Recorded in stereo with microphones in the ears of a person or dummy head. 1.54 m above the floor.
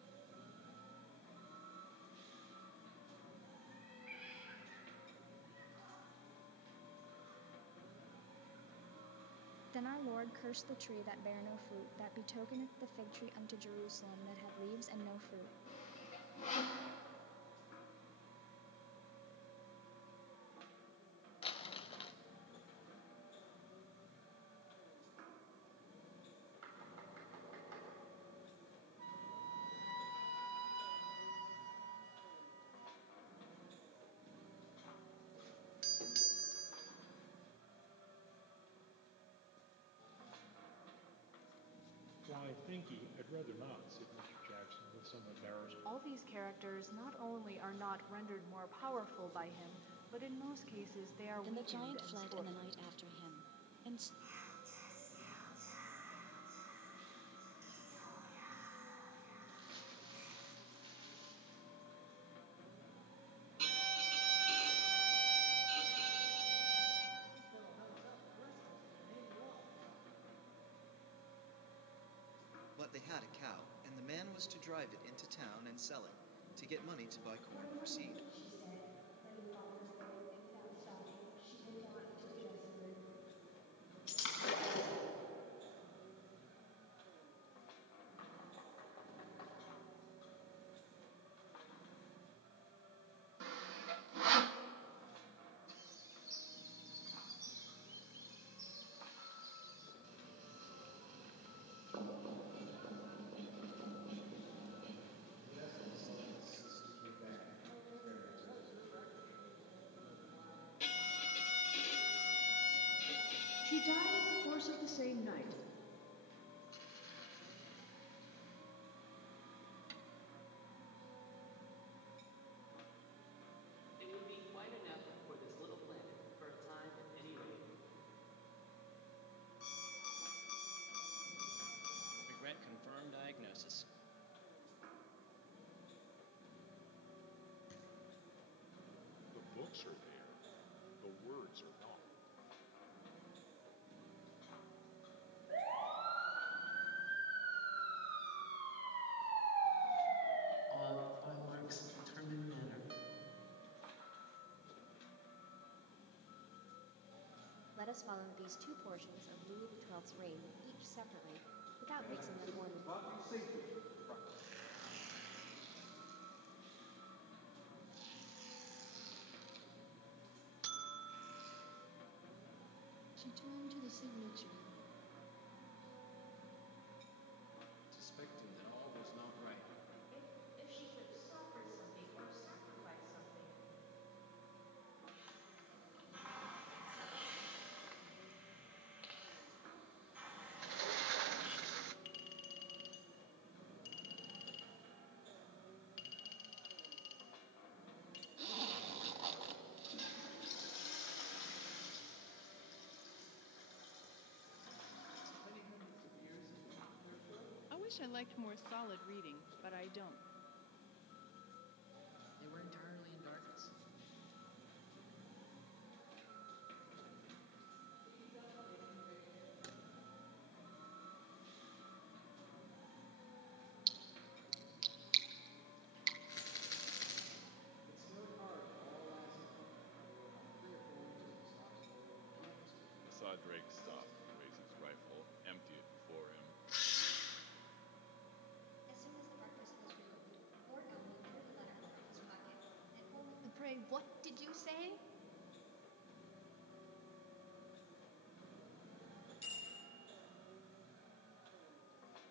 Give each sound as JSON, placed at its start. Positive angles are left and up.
{"t": 3.7, "sound": "a cat meowing", "side_deg": 0, "distance_m": 3.0}
{"t": 9.7, "sound": "a woman speaking", "side_deg": -70, "distance_m": 0.5}
{"t": 15.7, "sound": "sawing", "side_deg": 40, "distance_m": 3.0}
{"t": 21.4, "sound": "crumpling", "side_deg": 30, "distance_m": 0.6}
{"t": 26.6, "sound": "knocking", "side_deg": -80, "distance_m": 8.5}
{"t": 29.0, "sound": "a flute", "side_deg": -65, "distance_m": 5.5}
{"t": 35.3, "sound": "a doorbell", "side_deg": -50, "distance_m": 2.0}
{"t": 42.3, "sound": "a man speaking", "side_deg": -35, "distance_m": 1.3}
{"t": 45.9, "sound": "a woman speaking", "side_deg": -15, "distance_m": 1.1}
{"t": 51.4, "sound": "a woman speaking", "side_deg": -20, "distance_m": 0.8}
{"t": 54.2, "sound": "whispering", "side_deg": -15, "distance_m": 0.8}
{"t": 59.6, "sound": "crumpling", "side_deg": -30, "distance_m": 4.0}
{"t": 63.6, "sound": "a violin", "side_deg": -35, "distance_m": 4.5}
{"t": 67.3, "sound": "a man speaking", "side_deg": -70, "distance_m": 3.0}
{"t": 72.8, "sound": "a man speaking", "side_deg": -55, "distance_m": 1.2}
{"t": 77.5, "sound": "a woman speaking", "side_deg": 0, "distance_m": 8.5}
{"t": 84.1, "sound": "breaking glass", "side_deg": 60, "distance_m": 6.0}
{"t": 88.2, "sound": "knocking", "side_deg": 25, "distance_m": 8.0}
{"t": 93.4, "sound": "sawing", "side_deg": -65, "distance_m": 0.8}
{"t": 95.7, "sound": "a bird", "side_deg": -20, "distance_m": 1.4}
{"t": 100.0, "sound": "knocking", "side_deg": -40, "distance_m": 5.5}
{"t": 105.4, "sound": "a man speaking", "side_deg": -40, "distance_m": 5.5}
{"t": 107.6, "sound": "a man speaking", "side_deg": -35, "distance_m": 2.5}
{"t": 110.8, "sound": "a violin", "side_deg": 50, "distance_m": 1.8}
{"t": 113.6, "sound": "a woman speaking", "side_deg": 55, "distance_m": 3.0}
{"t": 116.7, "sound": "a dropped coin", "side_deg": 15, "distance_m": 10.0}
{"t": 119.9, "sound": "a snare drum", "side_deg": -10, "distance_m": 1.5}
{"t": 124.0, "sound": "a man speaking", "side_deg": 10, "distance_m": 5.5}
{"t": 129.6, "sound": "an alarm clock", "side_deg": 70, "distance_m": 7.0}
{"t": 132.3, "sound": "a man speaking", "side_deg": -55, "distance_m": 1.1}
{"t": 137.7, "sound": "a thud", "side_deg": 70, "distance_m": 8.5}
{"t": 139.3, "sound": "a man speaking", "side_deg": 55, "distance_m": 1.0}
{"t": 145.5, "sound": "a siren", "side_deg": -70, "distance_m": 5.5}
{"t": 150.7, "sound": "a woman speaking", "side_deg": 80, "distance_m": 5.5}
{"t": 152.9, "sound": "a guitar", "side_deg": -35, "distance_m": 1.0}
{"t": 157.8, "sound": "a woman speaking", "side_deg": -45, "distance_m": 1.2}
{"t": 162.0, "sound": "a man speaking", "side_deg": 15, "distance_m": 3.0}
{"t": 164.3, "sound": "tearing paper", "side_deg": -80, "distance_m": 6.0}
{"t": 170.6, "sound": "a buzzer", "side_deg": -60, "distance_m": 0.8}
{"t": 173.2, "sound": "a woman speaking", "side_deg": -30, "distance_m": 2.0}
{"t": 177.9, "sound": "a man speaking", "side_deg": 75, "distance_m": 2.5}
{"t": 180.1, "sound": "a woman speaking", "side_deg": -5, "distance_m": 7.0}
{"t": 185.1, "sound": "a hiss", "side_deg": -10, "distance_m": 2.5}
{"t": 190.6, "sound": "a sliding door", "side_deg": -65, "distance_m": 0.6}
{"t": 192.1, "sound": "a clink", "side_deg": 70, "distance_m": 2.0}
{"t": 198.4, "sound": "a zipper", "side_deg": -30, "distance_m": 2.5}
{"t": 199.9, "sound": "a toilet flushing", "side_deg": 65, "distance_m": 8.5}
{"t": 205.4, "sound": "a woman speaking", "side_deg": 25, "distance_m": 4.0}
{"t": 207.7, "sound": "a woman speaking", "side_deg": 55, "distance_m": 0.5}
{"t": 212.4, "sound": "a man speaking", "side_deg": 80, "distance_m": 1.8}
{"t": 218.0, "sound": "a woman speaking", "side_deg": -25, "distance_m": 5.5}
{"t": 219.6, "sound": "a thud", "side_deg": -15, "distance_m": 1.8}
{"t": 223.9, "sound": "a splash", "side_deg": -25, "distance_m": 1.5}
{"t": 226.3, "sound": "a rattle", "side_deg": 20, "distance_m": 3.5}
{"t": 227.9, "sound": "a man speaking", "side_deg": -35, "distance_m": 4.0}
{"t": 233.1, "sound": "a man speaking", "side_deg": -45, "distance_m": 0.7}
{"t": 236.7, "sound": "a drill", "side_deg": 80, "distance_m": 2.5}
{"t": 238.9, "sound": "a woman speaking", "side_deg": -65, "distance_m": 10.0}
{"t": 243.4, "sound": "a woman speaking", "side_deg": -65, "distance_m": 1.1}
{"t": 249.4, "sound": "a bicycle bell", "side_deg": 30, "distance_m": 7.5}